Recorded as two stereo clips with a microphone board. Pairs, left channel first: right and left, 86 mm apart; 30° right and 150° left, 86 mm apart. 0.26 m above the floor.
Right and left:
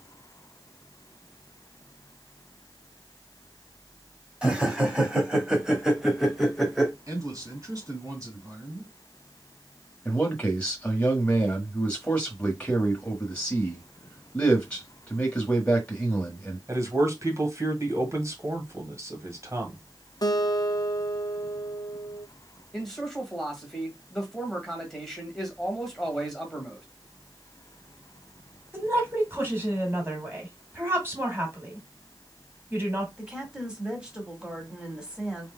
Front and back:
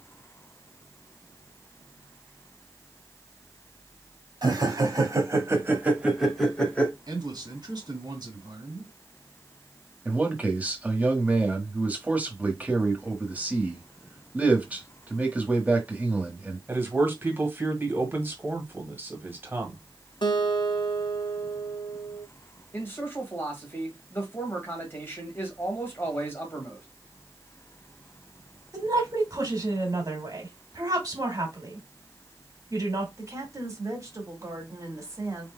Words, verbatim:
Endless interest in one's environment. In one case, a young man who was forcibly carried over the sea lived to make his way back to England, and at his worst people feared the open scornfulness of his tongue. In social philosophy, the former connotation is almost always uppermost. Let me put it in another way, perhaps more happily. You do not... The captain's vegetable garden in the south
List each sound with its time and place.
4.4 s laughter: 165° left, 2 m; by 6.9 s 5° right, 1.4 m
7.1 s a man speaking: 130° left, 2 m
10.1 s a man speaking: 155° right, 1.0 m
16.7 s a man speaking: 100° left, 1.4 m
20.2 s a guitar: 50° right, 0.8 m
22.7 s a man speaking: 10° right, 1.7 m
28.7 s a woman speaking: 140° left, 2 m
33.2 s a woman speaking: 165° left, 1.9 m